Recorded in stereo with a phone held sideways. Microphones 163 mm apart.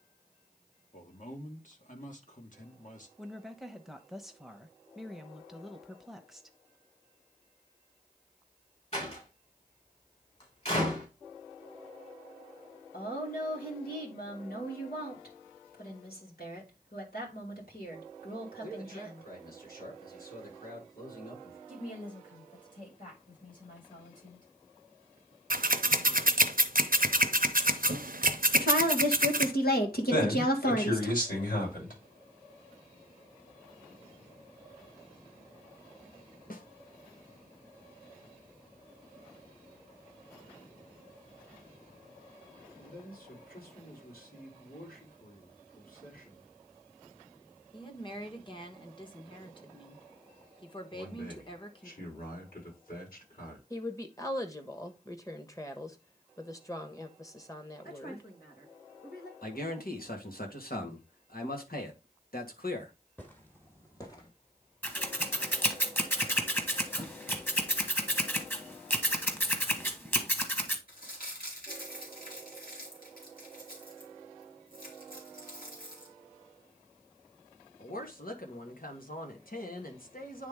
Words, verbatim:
For the moment, I must content myself. When Rebecca had got thus far, Miriam looked a little perplexed. Oh, no, indeed, Mum. No, you won't, put in Missus Barrett, who at that moment appeared, gruel cup in hand. Cried Mister Sharp as he saw the crowd closing up. Give me a little comfort to take back with me to my solitude. The trial of this group is delayed to give then, the jail authorities... Then, a curious thing happened. Then Sir Tristram has received worshipful procession. He had married again and disinherited me. He forbade One me day, to ever... she arrived at a thatched cottage. He would be eligible, returned Traddles, with a strong emphasis on that a word. A trifling matter. Really? I guarantee such and such a sum. I must pay it. That's clear. The worst looking one comes on at ten and stays on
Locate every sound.
0.9 s a man speaking: 55° left (ahead or behind), 1.6 m
3.2 s a woman speaking: centre (ahead or behind), 1.0 m
8.9 s a door slam: 45° left (ahead or behind), 3.5 m
12.9 s a woman speaking: 85° left, 3 m
18.6 s a man speaking: 75° left (ahead or behind), 7 m
21.7 s a woman speaking: 60° left (ahead or behind), 6 m
25.5 s scissors: 65° right (ahead or behind), 0.6 m
28.5 s a woman speaking: 80° left, 1.7 m
30.1 s a man speaking: 65° left (ahead or behind), 6.5 m
36.5 s a snare drum: 65° left (ahead or behind), 1.0 m
42.8 s a man speaking: 75° left (ahead or behind), 4.5 m
47.7 s a woman speaking: 30° left (ahead or behind), 1.3 m
50.9 s a man speaking: 65° left (ahead or behind), 6.5 m
53.7 s a woman speaking: 20° left (ahead or behind), 1.2 m
57.8 s a woman speaking: 80° left, 3 m
59.4 s a man speaking: 75° left (ahead or behind), 1.5 m
63.2 s footsteps: 10° left (ahead or behind), 1.7 m; by 64.3 s 25° left (ahead or behind), 1.7 m
64.8 s scissors: 10° left (ahead or behind), 1.2 m
70.9 s crumpling: 70° left (ahead or behind), 3 m
77.8 s a woman speaking: 65° left (ahead or behind), 1.4 m